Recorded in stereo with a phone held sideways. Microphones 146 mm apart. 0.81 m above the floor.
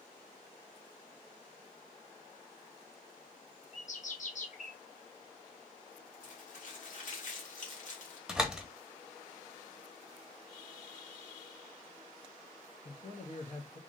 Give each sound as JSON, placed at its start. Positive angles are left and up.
{"t": 3.7, "sound": "a bird", "side_deg": 60, "distance_m": 0.7}
{"t": 6.2, "sound": "crumpling", "side_deg": 60, "distance_m": 1.4}
{"t": 8.3, "sound": "a door slam", "side_deg": -5, "distance_m": 0.7}
{"t": 12.8, "sound": "a man speaking", "side_deg": 45, "distance_m": 1.0}